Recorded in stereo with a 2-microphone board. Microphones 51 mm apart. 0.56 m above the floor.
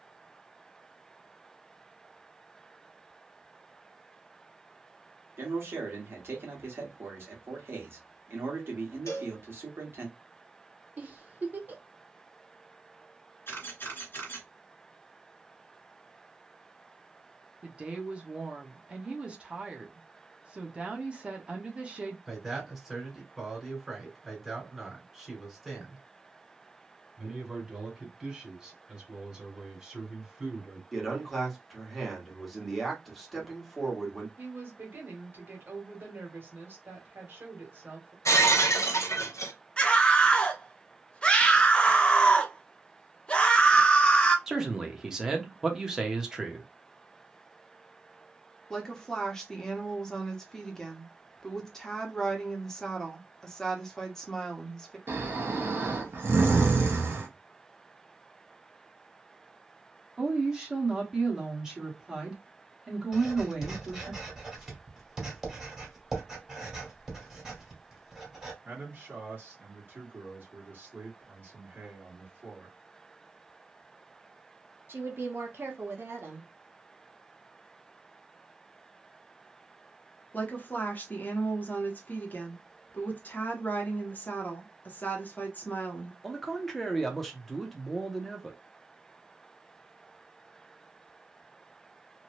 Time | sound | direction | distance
5.4 | a man speaking | 50° right (ahead or behind) | 1.4 m
9.1 | a cowbell | 75° left (ahead or behind) | 1.7 m
11.0 | a giggle | 35° right (ahead or behind) | 0.8 m
13.5 | a camera shutter | 45° left (ahead or behind) | 1.7 m
17.6 | a woman speaking | 20° right (ahead or behind) | 0.7 m
22.3 | a man speaking | 5° right (ahead or behind) | 2.0 m
27.2 | a man speaking | 10° right (ahead or behind) | 1.9 m
30.9 | a man speaking | centre (ahead or behind) | 1.4 m
34.4 | a woman speaking | 40° right (ahead or behind) | 1.2 m
38.2 | breaking glass | 70° left (ahead or behind) | 0.6 m
39.8 | a scream | 20° left (ahead or behind) | 0.7 m
44.5 | a man speaking | 10° right (ahead or behind) | 0.8 m
48.7 | a woman speaking | 10° left (ahead or behind) | 1.0 m
55.1 | snoring | 45° right (ahead or behind) | 1.1 m
60.2 | a woman speaking | 10° right (ahead or behind) | 1.3 m
63.1 | writing | 10° right (ahead or behind) | 1.8 m
68.6 | a man speaking | 40° right (ahead or behind) | 1.5 m
74.9 | a woman speaking | 45° right (ahead or behind) | 1.0 m
80.3 | a woman speaking | 35° left (ahead or behind) | 0.9 m
86.2 | a man speaking | 5° left (ahead or behind) | 0.8 m